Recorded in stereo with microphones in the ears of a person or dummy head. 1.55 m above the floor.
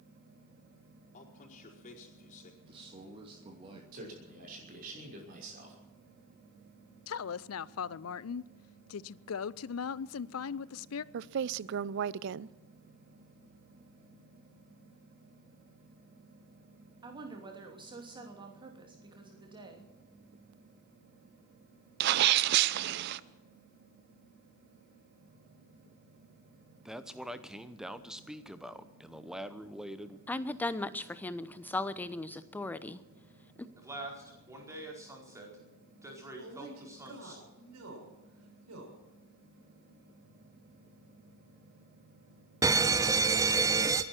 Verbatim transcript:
I'll punch your face if you say the soul is the light. Certainly, I should be ashamed of myself. Tell us now, Father Martin. Did you go to the mountains and find what the spirit... Her face had grown white again. I wonder whether it was so settled on purpose because of the day. That's what I came down to speak about in the lad-related... Time had done much for him in consolidating his authority. At last, one day at sunset, Desiree oh felt the sun's... No, no.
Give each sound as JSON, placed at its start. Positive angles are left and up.
{"t": 1.1, "sound": "a man speaking", "side_deg": 45, "distance_m": 4.5}
{"t": 2.6, "sound": "a man speaking", "side_deg": -30, "distance_m": 1.8}
{"t": 3.9, "sound": "a man speaking", "side_deg": -50, "distance_m": 5.5}
{"t": 7.1, "sound": "a woman speaking", "side_deg": 75, "distance_m": 0.6}
{"t": 11.1, "sound": "a woman speaking", "side_deg": -60, "distance_m": 0.5}
{"t": 17.0, "sound": "a woman speaking", "side_deg": -20, "distance_m": 3.0}
{"t": 22.0, "sound": "a sneeze", "side_deg": -60, "distance_m": 0.6}
{"t": 26.9, "sound": "a man speaking", "side_deg": 0, "distance_m": 0.8}
{"t": 30.3, "sound": "a woman speaking", "side_deg": 10, "distance_m": 0.8}
{"t": 33.8, "sound": "a man speaking", "side_deg": -10, "distance_m": 4.5}
{"t": 36.4, "sound": "a man speaking", "side_deg": -85, "distance_m": 5.5}
{"t": 42.6, "sound": "a fire alarm", "side_deg": -15, "distance_m": 0.7}